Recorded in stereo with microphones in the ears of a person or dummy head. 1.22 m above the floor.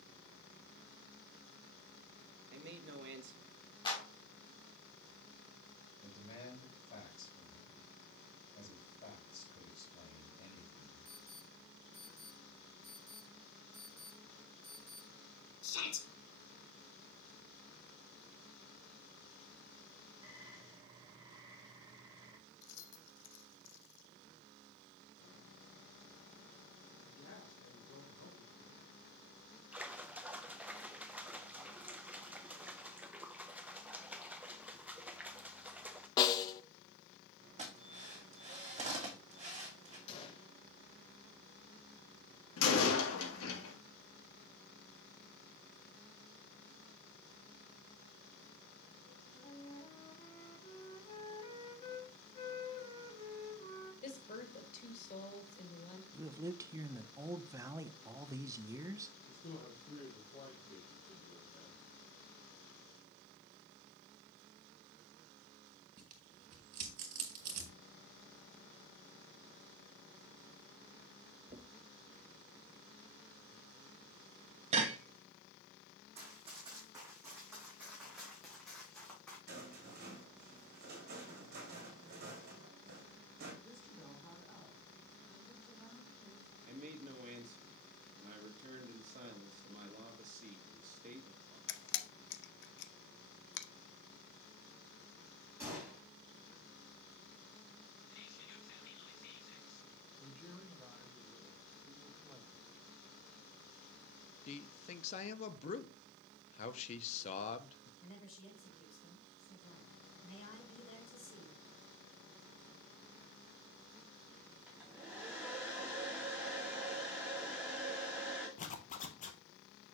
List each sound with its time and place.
2.5 s a man speaking: 65° right (ahead or behind), 1.2 m
3.9 s a clap: 25° left (ahead or behind), 2.5 m
6.0 s a man speaking: 35° left (ahead or behind), 5.5 m
11.1 s an alarm: 5° left (ahead or behind), 3 m
15.6 s a shout: 90° left, 2.5 m
20.2 s a bird: 20° right (ahead or behind), 1.4 m
22.6 s keys jangling: 80° left, 1.1 m
27.0 s a man speaking: 80° left, 2.5 m
29.7 s a splash: 10° right (ahead or behind), 0.5 m
36.2 s a snare drum: 30° left (ahead or behind), 0.5 m
37.6 s a drill: 40° right (ahead or behind), 2 m
40.1 s a gunshot: 35° left (ahead or behind), 1.3 m
42.6 s a door slam: 90° left, 1.8 m
49.1 s a flute: 35° left (ahead or behind), 5 m
54.0 s a woman speaking: 45° left (ahead or behind), 2 m
56.1 s a man speaking: 15° right (ahead or behind), 0.6 m
59.3 s a man speaking: 40° left (ahead or behind), 1.6 m
66.0 s tearing paper: 45° right (ahead or behind), 2 m
71.5 s knocking: 35° right (ahead or behind), 1.2 m
76.2 s running footsteps: 30° right (ahead or behind), 3 m; by 79.4 s 5° left (ahead or behind), 4 m
79.5 s a rattle: 55° right (ahead or behind), 2 m
83.6 s a woman speaking: centre (ahead or behind), 3.5 m
86.7 s a man speaking: 40° right (ahead or behind), 1.7 m
91.7 s a camera shutter: 65° left (ahead or behind), 0.7 m
95.6 s a gunshot: 10° right (ahead or behind), 4.5 m
98.1 s whispering: 60° left (ahead or behind), 1.0 m
100.2 s a man speaking: 5° right (ahead or behind), 1.7 m
104.5 s a man speaking: 40° left (ahead or behind), 0.7 m
108.0 s a woman speaking: 45° left (ahead or behind), 5.5 m
114.7 s a hair dryer: 10° right (ahead or behind), 2.5 m
118.6 s a zipper: 40° left (ahead or behind), 0.9 m